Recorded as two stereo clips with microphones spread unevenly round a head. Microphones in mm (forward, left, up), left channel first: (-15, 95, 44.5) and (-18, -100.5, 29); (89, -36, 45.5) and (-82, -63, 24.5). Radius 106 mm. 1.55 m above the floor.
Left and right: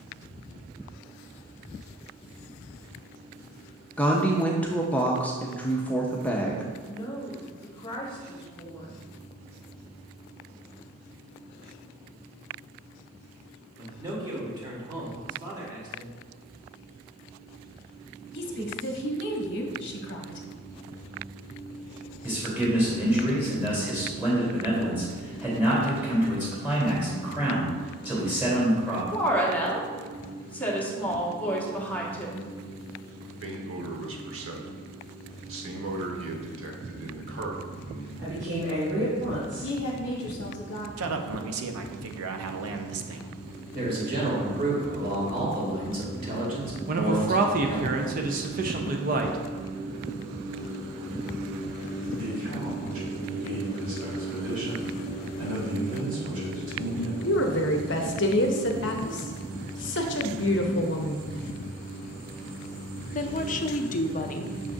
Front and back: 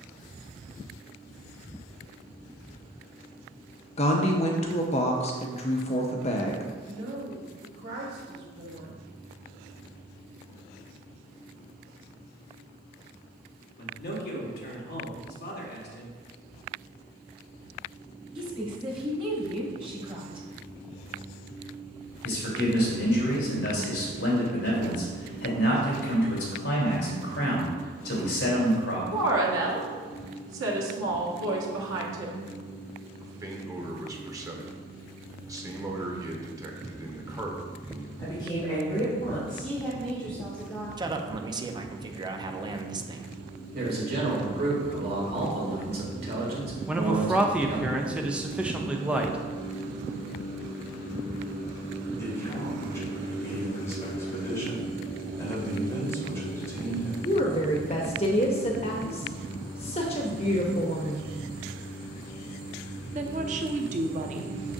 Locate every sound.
4.0 s a woman speaking: 15° left, 0.6 m
6.9 s a woman speaking: 155° left, 1.7 m
13.8 s a man speaking: 20° right, 1.6 m
18.4 s a woman speaking: 120° left, 0.9 m
22.2 s a man speaking: 10° right, 2.5 m
29.1 s a woman speaking: 170° left, 1.3 m
33.2 s a man speaking: 100° right, 1.2 m
38.2 s a woman speaking: 55° right, 1.8 m
39.6 s a woman speaking: 105° left, 0.9 m
41.0 s a man speaking: 105° right, 0.7 m
43.7 s a man speaking: 140° right, 2.5 m
46.9 s a man speaking: 80° right, 0.5 m
52.2 s a man speaking: 65° right, 2.5 m
57.2 s a woman speaking: 65° left, 0.7 m
63.1 s a woman speaking: 140° left, 0.5 m